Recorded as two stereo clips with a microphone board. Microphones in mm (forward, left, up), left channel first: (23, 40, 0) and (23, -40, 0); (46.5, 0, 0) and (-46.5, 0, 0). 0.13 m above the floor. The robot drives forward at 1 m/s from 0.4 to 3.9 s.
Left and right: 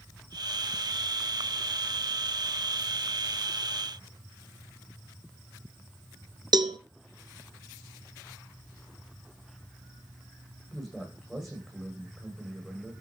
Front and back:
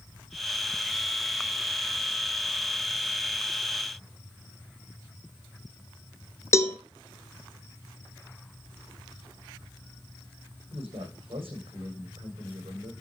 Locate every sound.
6.5 s a cowbell: 60° right, 1.2 m
10.7 s a man speaking: 175° right, 9.5 m